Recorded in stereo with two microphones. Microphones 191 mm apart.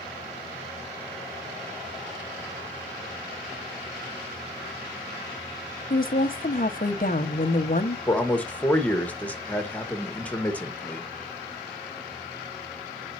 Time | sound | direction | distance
5.9 | a woman speaking | 45° left (ahead or behind) | 1.2 m
8.1 | a man speaking | 5° left (ahead or behind) | 1.6 m